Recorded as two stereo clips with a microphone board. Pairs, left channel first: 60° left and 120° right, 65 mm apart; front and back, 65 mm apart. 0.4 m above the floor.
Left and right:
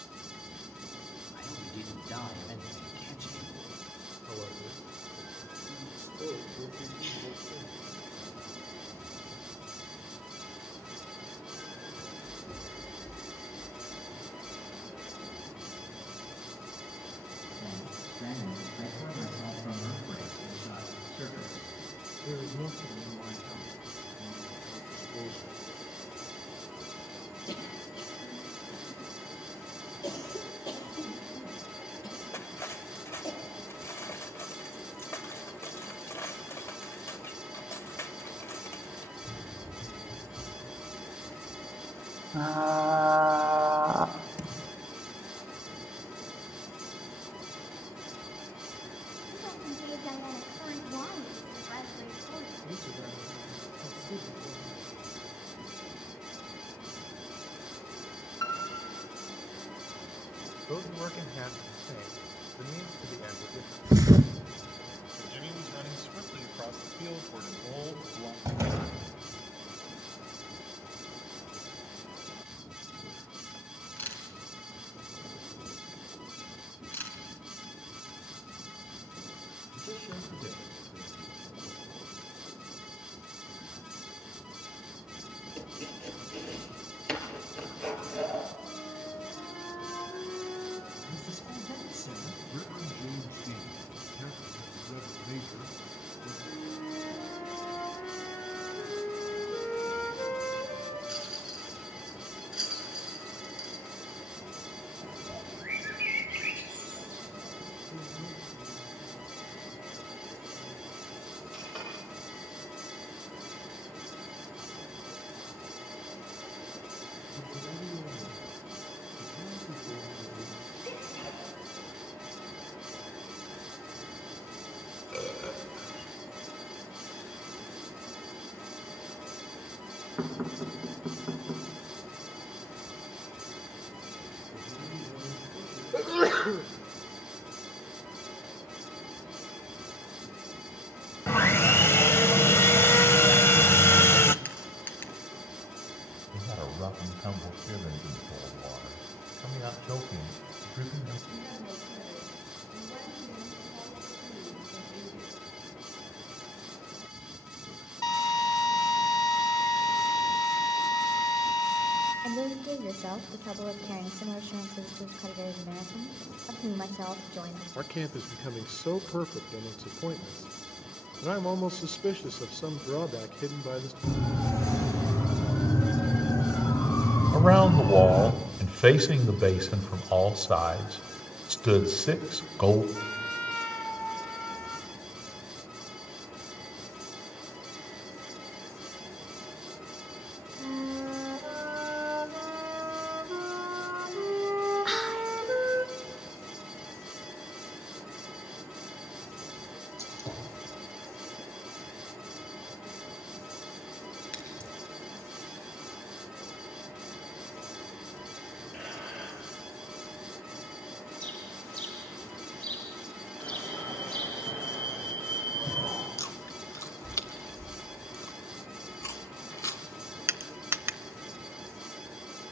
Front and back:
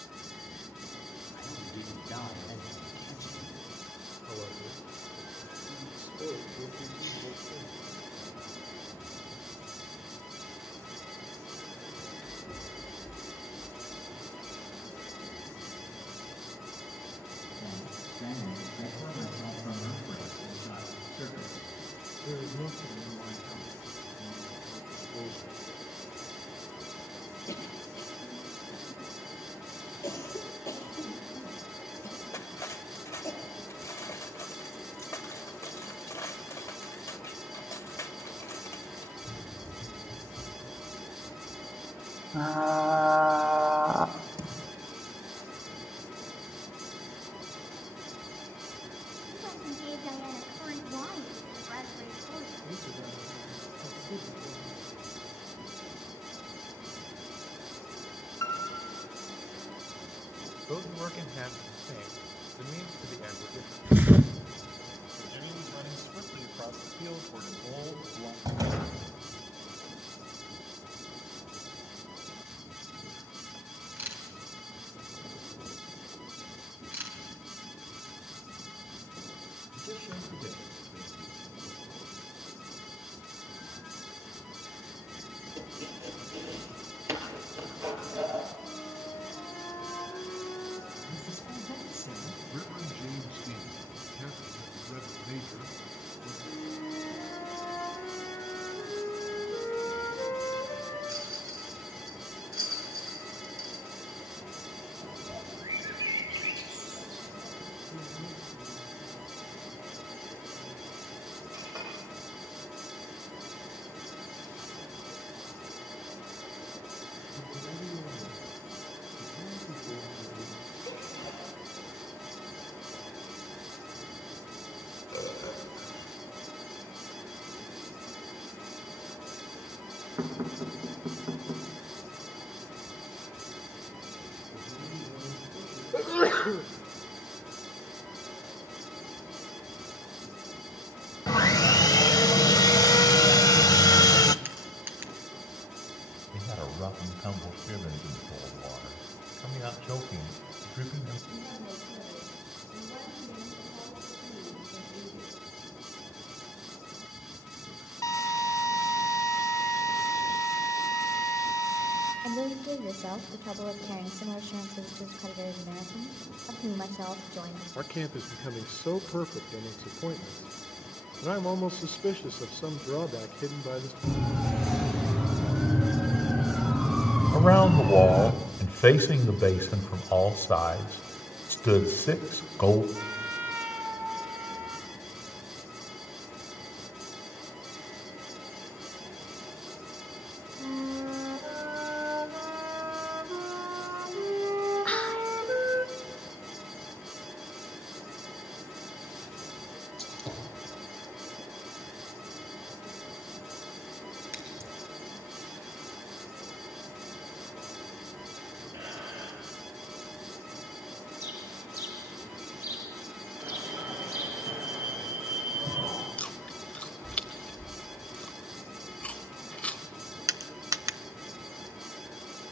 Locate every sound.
1.3 s a man speaking: 20° left, 3.5 m
4.3 s a man speaking: 135° right, 1.6 m
7.0 s a cough: 25° left, 8.5 m
12.0 s running footsteps: 80° left, 3.5 m; by 18.6 s 85° left, 9.5 m
17.6 s a man speaking: 45° left, 4 m
22.2 s a man speaking: 15° left, 1.2 m
27.5 s a cough: 50° left, 8.5 m
32.3 s cutlery clinking: 25° left, 0.8 m
39.2 s running footsteps: 5° left, 6 m; by 42.1 s 15° left, 8.5 m
42.3 s frying: 120° right, 1.1 m
44.2 s a crack: 175° left, 6 m
49.3 s a woman speaking: 115° left, 3.5 m
52.6 s a woman speaking: 160° left, 6.5 m
58.4 s a piano: 35° left, 4 m
60.7 s a man speaking: 100° left, 1.1 m
63.9 s a thud: 120° right, 0.6 m
65.2 s a man speaking: 165° left, 1.9 m
68.5 s a door slam: 165° right, 7.5 m
74.0 s a camera shutter: 120° left, 5 m
79.7 s a man speaking: 120° left, 3.5 m
85.6 s chopping: 140° left, 4.5 m
88.6 s a flute: 40° left, 5.5 m
90.9 s a woman speaking: 45° left, 3.5 m
92.5 s a man speaking: 110° left, 3.5 m
96.4 s a flute: 40° left, 6.5 m
101.1 s a rattle: 160° left, 6 m
105.0 s a bird: straight behind, 1.9 m
107.9 s a man speaking: 55° left, 6.5 m
111.5 s a clink: 140° left, 7.5 m
117.3 s a man speaking: 55° left, 3 m
120.8 s a sneeze: 20° left, 7.5 m
125.1 s a bird: 15° right, 1.7 m
130.2 s knocking: 165° left, 3.5 m
134.5 s a man speaking: 160° right, 8 m
135.9 s a sneeze: 35° right, 0.9 m
141.3 s sawing: 10° left, 0.6 m
144.4 s crushing: 125° left, 3.5 m
146.3 s a man speaking: 110° right, 1.5 m
151.3 s a woman speaking: 155° left, 8.5 m
158.0 s a drill: 35° left, 5 m
162.2 s a woman speaking: 165° right, 1.6 m
167.8 s a man speaking: 5° left, 0.8 m
174.0 s a siren: 95° left, 6 m
177.3 s a man speaking: 45° right, 1.4 m
182.9 s a trumpet: 125° left, 1.8 m
190.6 s a flute: 170° right, 1.5 m
194.8 s whispering: 35° right, 0.9 m
200.0 s a gunshot: 90° left, 6.5 m
204.3 s scissors: 135° left, 4 m
208.7 s a squeak: 150° left, 6.5 m
211.2 s a bird: 135° left, 9 m
213.4 s an alarm: 125° left, 7 m
216.2 s chewing: 65° left, 1.8 m
220.3 s crushing: 170° right, 0.8 m